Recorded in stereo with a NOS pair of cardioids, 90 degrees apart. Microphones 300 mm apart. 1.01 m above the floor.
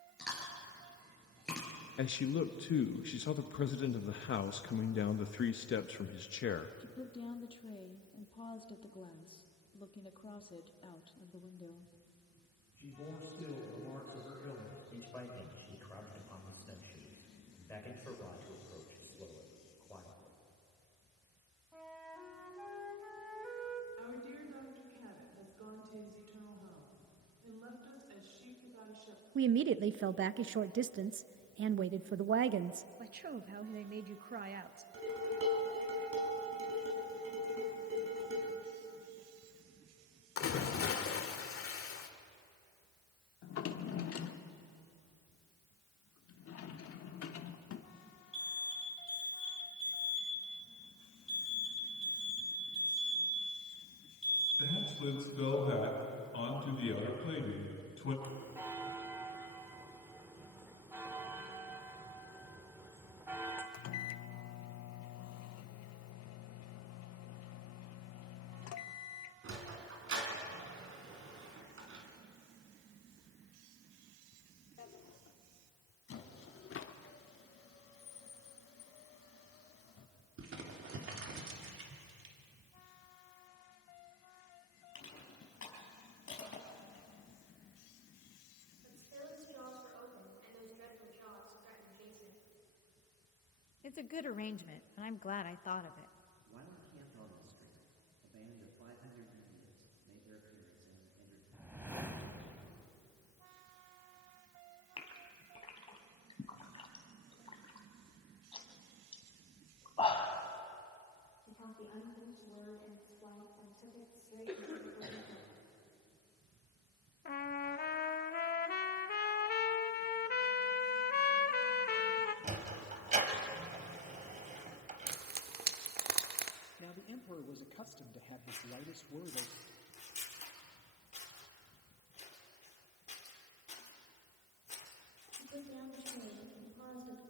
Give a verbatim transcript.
As she looked, too, she saw the president of the house coming down the three steps from his chair. He put down the tray and paused at the glass, looking across it out of the window. She bore still the marks of her illness. Inch by inch, she crouched upon the snowshoes, and beckoned for Rod to approach slowly, quietly. Our dear Doctor Cabot has gone to his eternal home, and left us as sheep without a shepherd. We immediately fell back a short distance and waited for the wagons. By Jove, how they made you cry out. The hatchlets fell back onto the outer plating. Tw- It's a good arrangement, and I'm glad I thought of it. Why don't we camp on the street? A band of five hundred Indians made their appearance and entered town. She caught the unfinished word in its flight and took it straight to the brain. Now the emperor was accustomed to have his lightest word as he put down the tray and paused at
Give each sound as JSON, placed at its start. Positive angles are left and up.
{"t": 0.2, "sound": "chewing", "azimuth_deg": 0, "distance_m": 6.5}
{"t": 2.0, "sound": "a man speaking", "azimuth_deg": 45, "distance_m": 0.8}
{"t": 6.8, "sound": "a woman speaking", "azimuth_deg": 20, "distance_m": 1.8}
{"t": 12.8, "sound": "a man speaking", "azimuth_deg": 10, "distance_m": 6.5}
{"t": 14.9, "sound": "a man speaking", "azimuth_deg": 5, "distance_m": 5.0}
{"t": 21.7, "sound": "a flute", "azimuth_deg": 0, "distance_m": 3.0}
{"t": 24.0, "sound": "a woman speaking", "azimuth_deg": -65, "distance_m": 4.0}
{"t": 29.4, "sound": "a woman speaking", "azimuth_deg": -45, "distance_m": 0.6}
{"t": 33.0, "sound": "a woman speaking", "azimuth_deg": -35, "distance_m": 1.1}
{"t": 34.9, "sound": "dishes clattering", "azimuth_deg": -50, "distance_m": 6.0}
{"t": 40.4, "sound": "a splash", "azimuth_deg": 50, "distance_m": 1.7}
{"t": 43.4, "sound": "a drawer", "azimuth_deg": 55, "distance_m": 1.3}
{"t": 48.3, "sound": "an alarm", "azimuth_deg": 0, "distance_m": 10.0}
{"t": 54.6, "sound": "a man speaking", "azimuth_deg": 45, "distance_m": 6.0}
{"t": 58.2, "sound": "a bell", "azimuth_deg": -10, "distance_m": 1.8}
{"t": 63.7, "sound": "a microwave", "azimuth_deg": 65, "distance_m": 0.6}
{"t": 69.4, "sound": "a sliding door", "azimuth_deg": -50, "distance_m": 4.0}
{"t": 74.8, "sound": "a drawer", "azimuth_deg": 50, "distance_m": 1.4}
{"t": 76.1, "sound": "a squeak", "azimuth_deg": 55, "distance_m": 3.0}
{"t": 80.4, "sound": "crumpling", "azimuth_deg": -50, "distance_m": 3.0}
{"t": 85.0, "sound": "crushing", "azimuth_deg": 45, "distance_m": 6.5}
{"t": 88.8, "sound": "a woman speaking", "azimuth_deg": -65, "distance_m": 5.5}
{"t": 93.8, "sound": "a woman speaking", "azimuth_deg": 30, "distance_m": 0.6}
{"t": 96.5, "sound": "a man speaking", "azimuth_deg": -65, "distance_m": 2.5}
{"t": 101.5, "sound": "a whoosh", "azimuth_deg": -5, "distance_m": 2.0}
{"t": 105.0, "sound": "a gasp", "azimuth_deg": 20, "distance_m": 2.5}
{"t": 111.4, "sound": "a woman speaking", "azimuth_deg": 15, "distance_m": 4.0}
{"t": 114.5, "sound": "a cough", "azimuth_deg": -20, "distance_m": 7.5}
{"t": 117.2, "sound": "a trumpet", "azimuth_deg": 35, "distance_m": 0.9}
{"t": 122.4, "sound": "a sliding door", "azimuth_deg": -30, "distance_m": 2.5}
{"t": 125.1, "sound": "frying", "azimuth_deg": -35, "distance_m": 1.2}
{"t": 126.8, "sound": "a man speaking", "azimuth_deg": 20, "distance_m": 1.5}
{"t": 128.5, "sound": "scissors", "azimuth_deg": 25, "distance_m": 3.5}
{"t": 135.4, "sound": "a woman speaking", "azimuth_deg": -45, "distance_m": 4.5}